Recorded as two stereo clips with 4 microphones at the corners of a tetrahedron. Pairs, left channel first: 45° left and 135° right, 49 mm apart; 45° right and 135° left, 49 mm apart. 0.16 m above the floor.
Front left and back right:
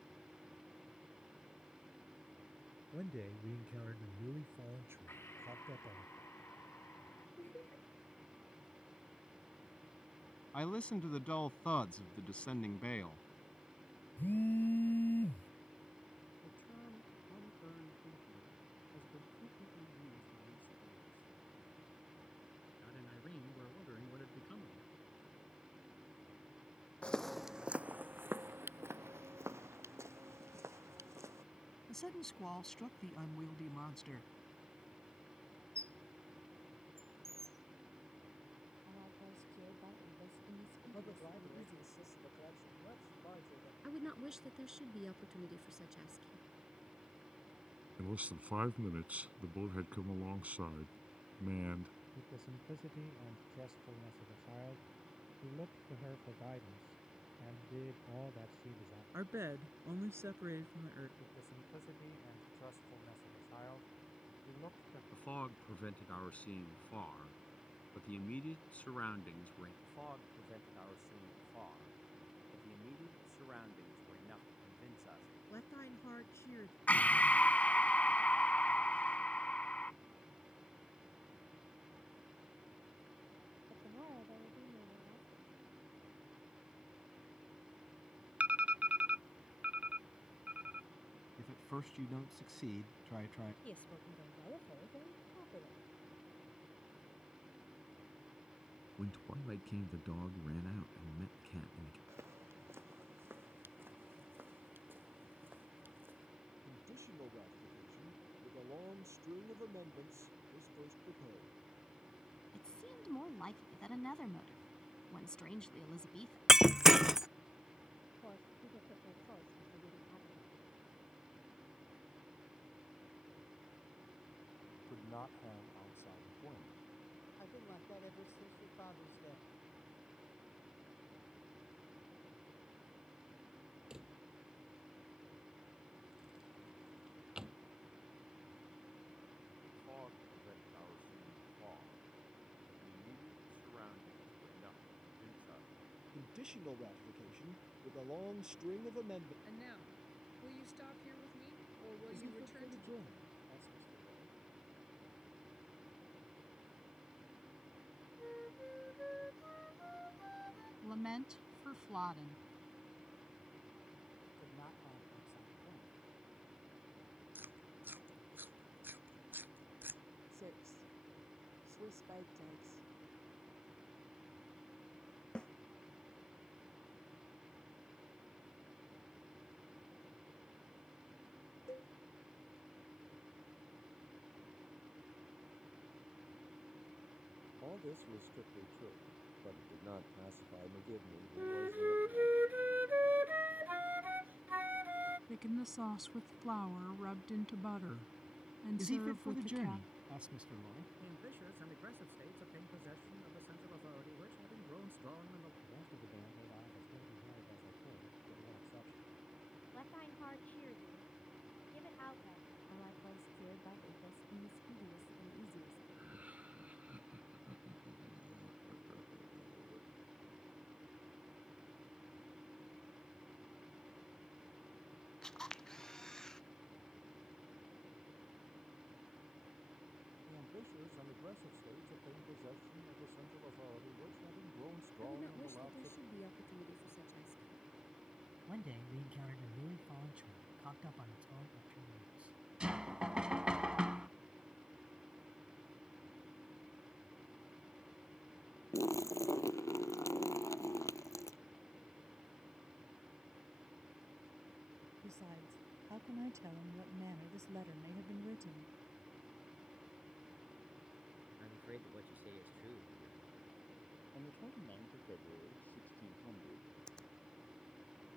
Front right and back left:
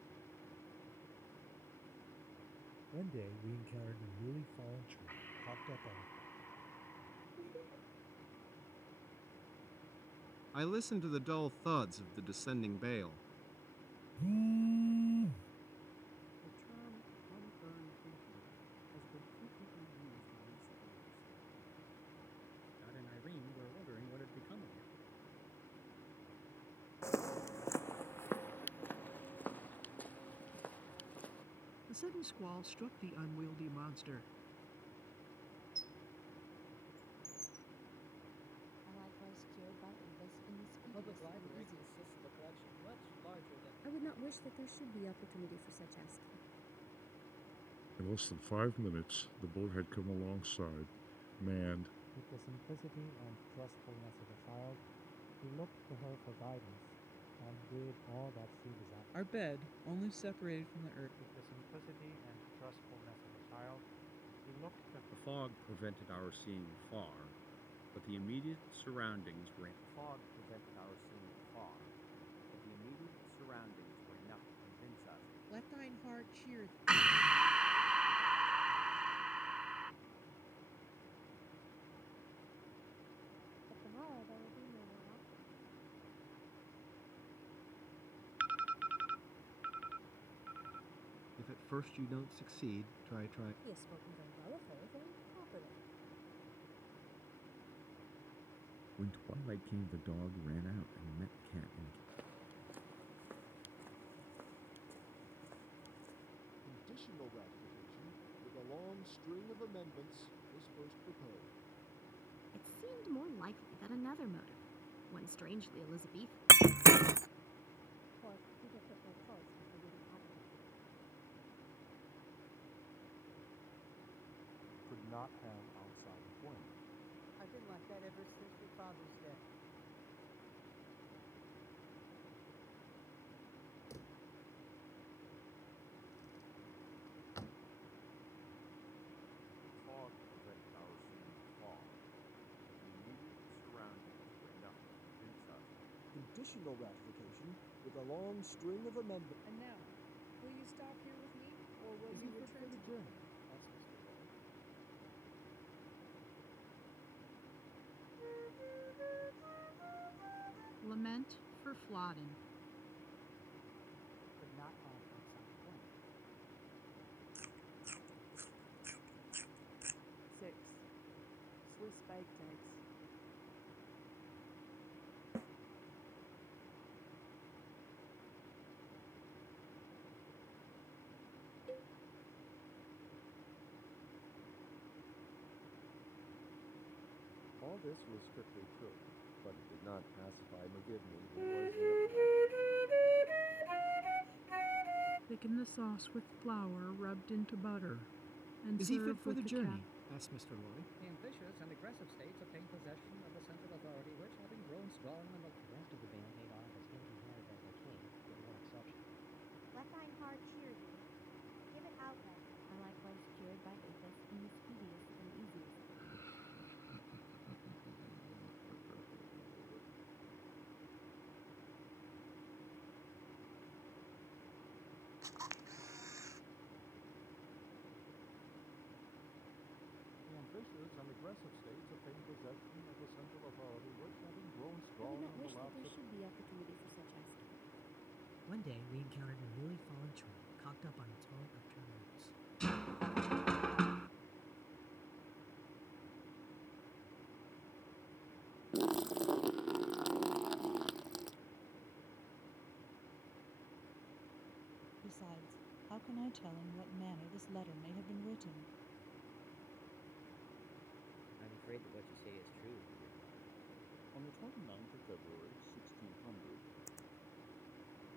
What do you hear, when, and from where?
2.9 s a man speaking: 140° left; by 6.1 s 145° right
5.1 s breathing: 5° left
7.4 s laughter: 95° left
10.5 s a man speaking: 40° left
14.2 s a phone buzzing: 5° right
16.4 s a man speaking: 10° right
22.8 s a man speaking: 20° right
27.0 s footsteps: 20° right; by 31.4 s 110° right
31.9 s a man speaking: 115° left
35.8 s a squeak: 150° right
38.9 s a woman speaking: 125° right
40.8 s a man speaking: 30° left
43.8 s a woman speaking: 55° right
48.0 s a man speaking: 90° right
52.1 s a man speaking: 55° right
59.1 s a woman speaking: 125° right
61.2 s a man speaking: 65° left
65.1 s a man speaking: 5° right
69.8 s a man speaking: 50° right
75.5 s a woman speaking: 40° left
76.9 s breathing: 75° left
83.7 s a woman speaking: 160° right
88.4 s an alarm: straight behind
91.4 s a man speaking: 150° left
93.6 s a woman speaking: 110° left
99.0 s a man speaking: 135° left
102.1 s footsteps: 165° right; by 106.3 s 175° left
106.7 s a man speaking: 115° right
112.5 s a woman speaking: 10° right
116.5 s breaking glass: 145° left
118.2 s a woman speaking: 25° right
124.8 s a man speaking: 5° left
127.4 s a man speaking: 80° left
133.9 s a drawer: 55° right
139.7 s a man speaking: 70° right
146.1 s a man speaking: 60° right
149.4 s a woman speaking: 140° left
152.1 s a man speaking: 100° right
158.2 s a flute: 135° left
160.8 s a woman speaking: 70° right
164.3 s a man speaking: 15° left
167.3 s chewing: 175° left
170.3 s a woman speaking: 110° right
175.3 s a snare drum: 115° left
181.7 s a cowbell: 55° left
187.6 s a man speaking: 95° right
191.4 s a flute: 175° left
195.3 s a woman speaking: 55° right
198.8 s a man speaking: 140° right
201.0 s a man speaking: 165° right
205.6 s a man speaking: 65° left
209.7 s a woman speaking: 105° left
212.7 s a woman speaking: 75° left
215.9 s laughter: 70° right
225.2 s a camera shutter: 125° left
230.3 s a man speaking: 105° right
235.0 s a woman speaking: 80° left
238.5 s a man speaking: 160° right
242.6 s knocking: 100° right
248.7 s a splash: 50° left
255.0 s a woman speaking: 120° right
261.4 s a man speaking: 85° right
264.1 s a man speaking: 10° right
266.9 s a finger snap: 30° right